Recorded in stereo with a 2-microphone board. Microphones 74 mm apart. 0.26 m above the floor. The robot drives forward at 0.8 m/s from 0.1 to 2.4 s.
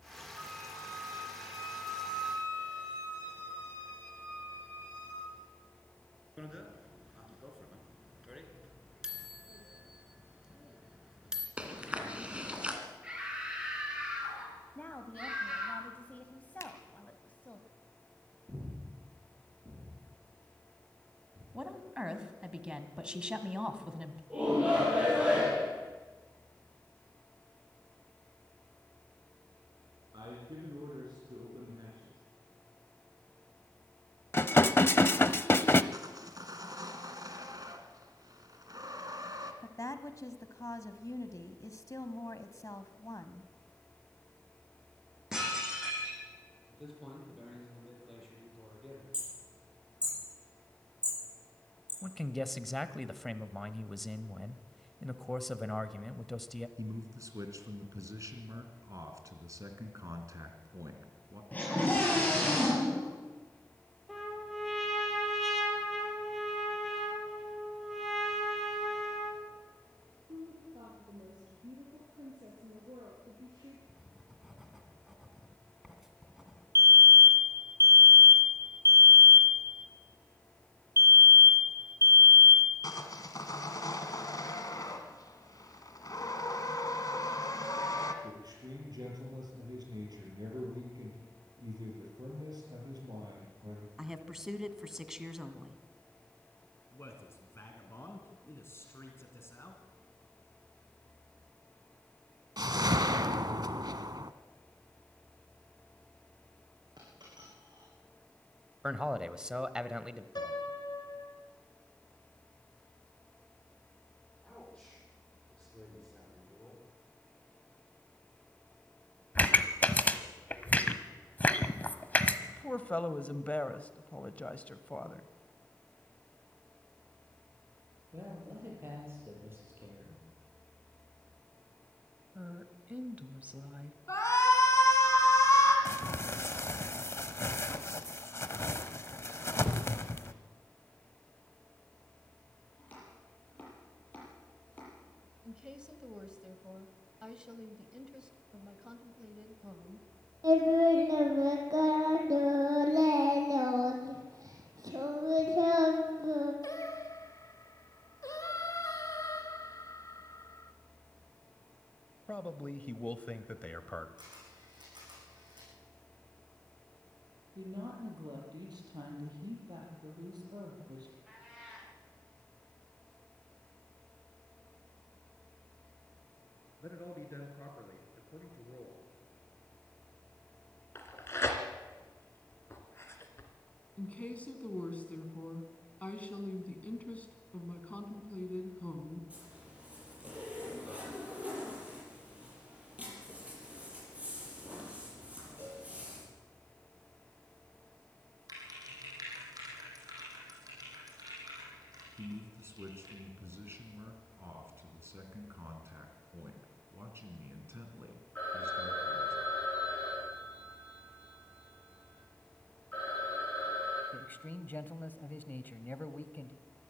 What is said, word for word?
Gonna do it? I'll go for it, man. Ready? Now the opener wanted to see it himself while it was still... What on earth? I began, but she shut me off with an... I've given orders to open the hatches. But that which is the cause of unity is still more itself one. At this point, the Guardians of the Mid-Glacier people are together. One can guess exactly the frame of mind he was in when, in the course of an argument with Dostoevsky, he moved the switch from the position marked off to the second contact point. What? Who thought the most beautiful princess in the world could be treated? Gentleness of his nature, never weakened either the firmness of his mind or... I have pursued it for six years only. Worthless vagabond in the streets of the South. Burn Holiday was so evidently... De Poor fellow was embarrassed, apologized to her father. Well, let it pass, said Missus Carey. Her indoors lie. In case of the worst, therefore, I shall leave the interest of my contemplated home. I will never go to land. So we shall go. Probably he will think that they are part. Do not neglect each time to heap back the loose earth which... Let it all be done properly, according to rule. In case of the worst, therefore, I shall leave the interest of my contemplated home. He moved the switch from the position marked off to the second contact point, watching me intently. The extreme gentleness of his nature never weakened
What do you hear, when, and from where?
0.4 s a flute: 40° right (ahead or behind), 9 m; by 5.4 s 35° right (ahead or behind), 10.5 m
6.4 s a bicycle bell: 10° right (ahead or behind), 2.5 m
11.6 s chewing: 15° right (ahead or behind), 2.5 m
13.0 s a scream: 15° right (ahead or behind), 6 m
14.8 s a woman speaking: 25° left (ahead or behind), 1.2 m
16.6 s a finger snap: 40° left (ahead or behind), 2 m
18.5 s breathing: 35° right (ahead or behind), 7 m
21.5 s a woman speaking: 10° right (ahead or behind), 2 m
24.3 s a shout: 15° right (ahead or behind), 7 m
30.1 s a man speaking: 70° right (ahead or behind), 4 m
34.3 s dishes clattering: 35° left (ahead or behind), 0.7 m
35.9 s sawing: 60° right (ahead or behind), 1.9 m
39.6 s a woman speaking: 50° left (ahead or behind), 1.4 m
45.3 s dishes clattering: 5° right (ahead or behind), 7.5 m
46.7 s a man speaking: centre (ahead or behind), 8 m
49.1 s hammering: 15° right (ahead or behind), 8.5 m
52.0 s a man speaking: centre (ahead or behind), 1.0 m
56.8 s a man speaking: 45° right (ahead or behind), 2.5 m
61.5 s a scream: 25° left (ahead or behind), 7 m
64.1 s a trumpet: centre (ahead or behind), 3.5 m
70.3 s a woman speaking: 70° right (ahead or behind), 4 m
73.9 s writing: 5° right (ahead or behind), 2.5 m
76.8 s a fire alarm: 40° right (ahead or behind), 3.5 m
82.8 s sawing: 55° left (ahead or behind), 1.7 m
88.2 s a man speaking: 60° right (ahead or behind), 7 m
94.0 s a woman speaking: 5° right (ahead or behind), 1.6 m
96.9 s a man speaking: 35° left (ahead or behind), 2.5 m
102.6 s a whoosh: 65° right (ahead or behind), 0.9 m
107.0 s a dropped coin: 75° right (ahead or behind), 9 m
108.8 s a man speaking: 10° right (ahead or behind), 0.9 m
110.3 s a piano: 70° left (ahead or behind), 3.5 m
114.4 s a man speaking: 10° left (ahead or behind), 8 m
119.3 s a pop: 25° left (ahead or behind), 1.1 m
122.5 s a woman speaking: 20° left (ahead or behind), 1.0 m
128.1 s a man speaking: 35° right (ahead or behind), 6.5 m
132.3 s a woman speaking: 20° right (ahead or behind), 1.2 m
134.1 s a shout: 45° left (ahead or behind), 3 m
135.8 s crumpling: 40° left (ahead or behind), 0.9 m
142.8 s chopping: 20° left (ahead or behind), 7.5 m
145.4 s a woman speaking: 15° right (ahead or behind), 1.4 m
150.4 s singing: 50° right (ahead or behind), 3 m
156.6 s singing: 50° left (ahead or behind), 1.1 m
162.3 s a man speaking: 20° left (ahead or behind), 0.9 m
164.2 s a camera shutter: 85° right, 8 m
167.6 s a woman speaking: 70° right (ahead or behind), 6 m
171.3 s a cat meowing: 5° right (ahead or behind), 7 m
176.8 s a man speaking: 40° left (ahead or behind), 4.5 m
180.9 s tearing paper: 35° left (ahead or behind), 2.5 m
184.0 s a woman speaking: 20° left (ahead or behind), 2.5 m
189.3 s a zipper: 15° right (ahead or behind), 7.5 m
195.6 s a cowbell: 35° right (ahead or behind), 9.5 m
198.5 s typing on a keyboard: 55° right (ahead or behind), 6.5 m
202.2 s a man speaking: 35° right (ahead or behind), 3.5 m
208.3 s a phone ringing: 20° left (ahead or behind), 10 m
214.1 s a man speaking: 25° left (ahead or behind), 1.1 m